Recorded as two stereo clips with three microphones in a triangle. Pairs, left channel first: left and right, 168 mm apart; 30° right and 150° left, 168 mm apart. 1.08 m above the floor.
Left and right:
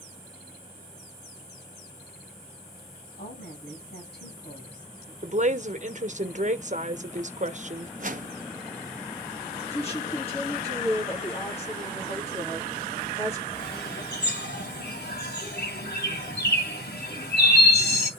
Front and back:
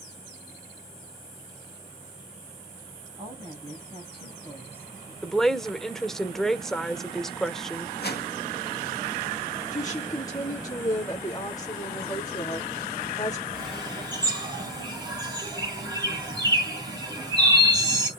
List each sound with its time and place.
3.1 s a woman speaking: 95° left, 5 m
5.2 s a woman speaking: 115° right, 1.1 m
8.0 s a whoosh: 50° right, 0.7 m
9.7 s a woman speaking: 35° left, 2.5 m
13.5 s a bird: 85° left, 3 m